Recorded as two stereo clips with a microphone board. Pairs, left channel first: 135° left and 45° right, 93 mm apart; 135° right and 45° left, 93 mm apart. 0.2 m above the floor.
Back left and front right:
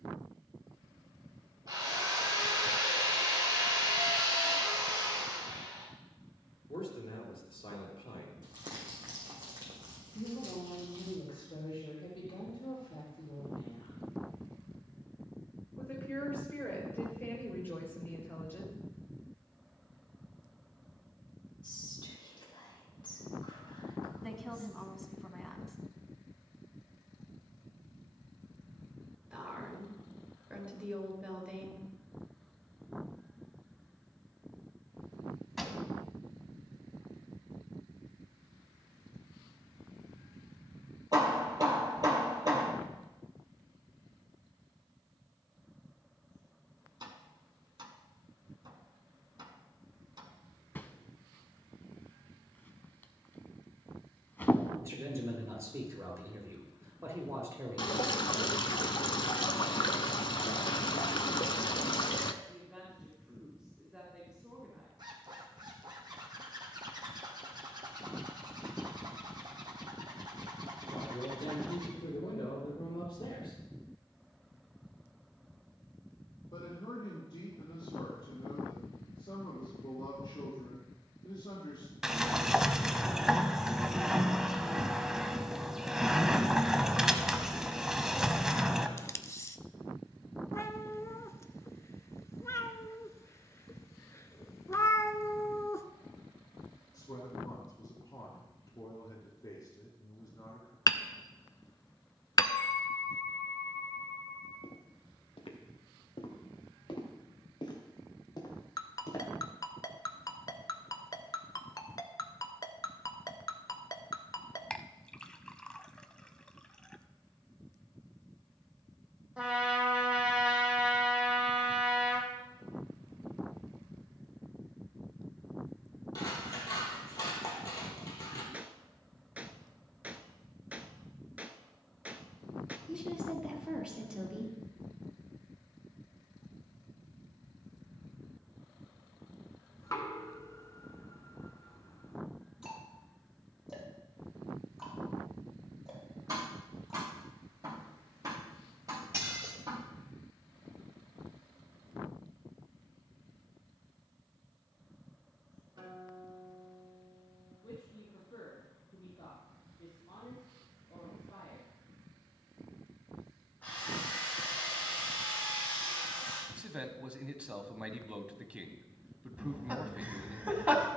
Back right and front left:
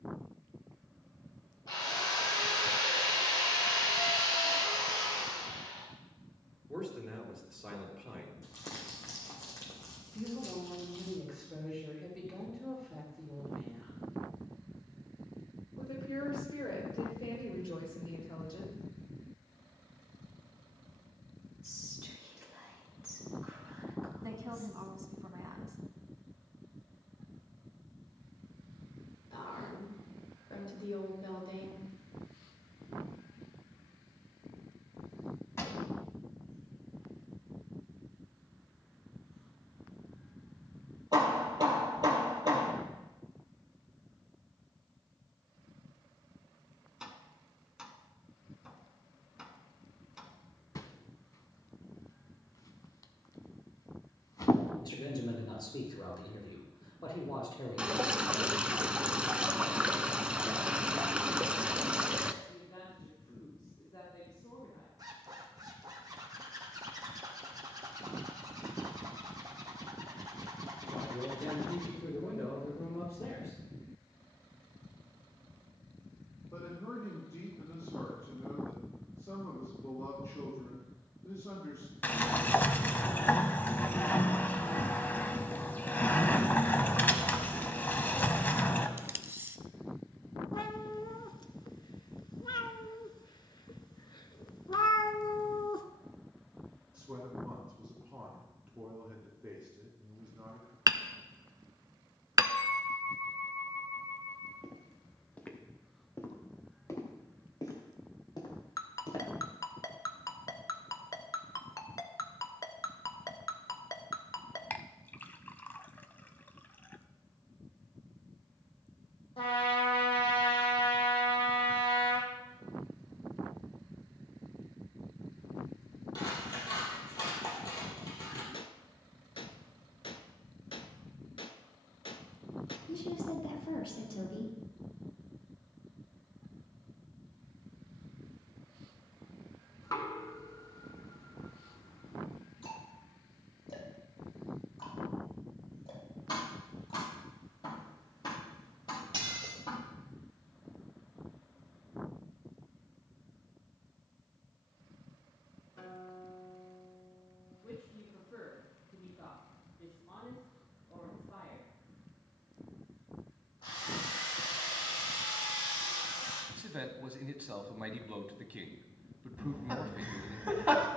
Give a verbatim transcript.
Worse than that was the silent pipe. Field on when the exposure had begun to affect the old man. With a pure spirit did Fanny rejoice in the intelligent. Streetlight Chronicles. They killed him almost before my eyes. Darn, grunted the old beldame. Mister Benjamin did not speak throughout the interview, but he watched Harry closely. The advantage of troops is that they disorganize. Brought the old den peeping through the window of the room upstairs. But it hurt him deep in his heart to know that some of his beloved children misunderstood. Sweat of months was upon him. Toil had defaced it, and it was not a... You should have said that first, said Toby. Which do you prefer to be thought, dishonest or inspired? This event was in itself a mighty blow to the king, but proved more fatal than it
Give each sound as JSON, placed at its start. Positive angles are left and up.
{"t": 1.7, "sound": "a drill", "azimuth_deg": -95, "distance_m": 5.0}
{"t": 6.7, "sound": "a man speaking", "azimuth_deg": 130, "distance_m": 4.5}
{"t": 8.4, "sound": "crumpling", "azimuth_deg": -85, "distance_m": 3.0}
{"t": 10.2, "sound": "a woman speaking", "azimuth_deg": 130, "distance_m": 4.0}
{"t": 15.8, "sound": "a woman speaking", "azimuth_deg": -160, "distance_m": 4.5}
{"t": 21.6, "sound": "whispering", "azimuth_deg": 125, "distance_m": 3.0}
{"t": 24.2, "sound": "a woman speaking", "azimuth_deg": 45, "distance_m": 1.6}
{"t": 29.3, "sound": "a woman speaking", "azimuth_deg": -125, "distance_m": 4.0}
{"t": 35.6, "sound": "a pop", "azimuth_deg": -135, "distance_m": 1.5}
{"t": 41.1, "sound": "hammering", "azimuth_deg": 0, "distance_m": 2.5}
{"t": 47.0, "sound": "tapping", "azimuth_deg": -35, "distance_m": 1.3}
{"t": 50.8, "sound": "a whoosh", "azimuth_deg": -165, "distance_m": 0.7}
{"t": 54.8, "sound": "a man speaking", "azimuth_deg": -100, "distance_m": 4.0}
{"t": 57.8, "sound": "dripping", "azimuth_deg": 120, "distance_m": 0.6}
{"t": 62.4, "sound": "a woman speaking", "azimuth_deg": -125, "distance_m": 2.5}
{"t": 65.0, "sound": "a zipper", "azimuth_deg": -5, "distance_m": 2.0}
{"t": 70.9, "sound": "a man speaking", "azimuth_deg": 175, "distance_m": 5.5}
{"t": 76.5, "sound": "a man speaking", "azimuth_deg": 170, "distance_m": 4.0}
{"t": 82.0, "sound": "a sliding door", "azimuth_deg": -120, "distance_m": 0.7}
{"t": 89.0, "sound": "tape being pulled", "azimuth_deg": 95, "distance_m": 0.5}
{"t": 90.5, "sound": "a cat meowing", "azimuth_deg": -170, "distance_m": 0.7}
{"t": 96.9, "sound": "a man speaking", "azimuth_deg": 115, "distance_m": 2.5}
{"t": 100.9, "sound": "hammering", "azimuth_deg": 90, "distance_m": 0.6}
{"t": 102.4, "sound": "a bell", "azimuth_deg": 175, "distance_m": 4.5}
{"t": 104.6, "sound": "footsteps", "azimuth_deg": 135, "distance_m": 1.9}
{"t": 108.8, "sound": "a ringtone", "azimuth_deg": 175, "distance_m": 0.8}
{"t": 114.7, "sound": "a clink", "azimuth_deg": -160, "distance_m": 0.6}
{"t": 119.4, "sound": "a trumpet", "azimuth_deg": -125, "distance_m": 2.5}
{"t": 126.2, "sound": "scissors", "azimuth_deg": 180, "distance_m": 3.0}
{"t": 128.5, "sound": "a gunshot", "azimuth_deg": -120, "distance_m": 0.8}
{"t": 132.9, "sound": "a woman speaking", "azimuth_deg": -125, "distance_m": 3.5}
{"t": 139.8, "sound": "knocking", "azimuth_deg": -175, "distance_m": 1.3}
{"t": 142.6, "sound": "ticking", "azimuth_deg": -130, "distance_m": 4.0}
{"t": 146.3, "sound": "tapping", "azimuth_deg": -95, "distance_m": 4.0}
{"t": 149.1, "sound": "dishes clattering", "azimuth_deg": 15, "distance_m": 2.5}
{"t": 155.8, "sound": "a guitar", "azimuth_deg": -85, "distance_m": 4.0}
{"t": 157.6, "sound": "a man speaking", "azimuth_deg": 155, "distance_m": 2.5}
{"t": 163.6, "sound": "a drill", "azimuth_deg": -155, "distance_m": 5.0}
{"t": 166.5, "sound": "a man speaking", "azimuth_deg": 5, "distance_m": 1.0}
{"t": 169.4, "sound": "laughter", "azimuth_deg": 0, "distance_m": 1.5}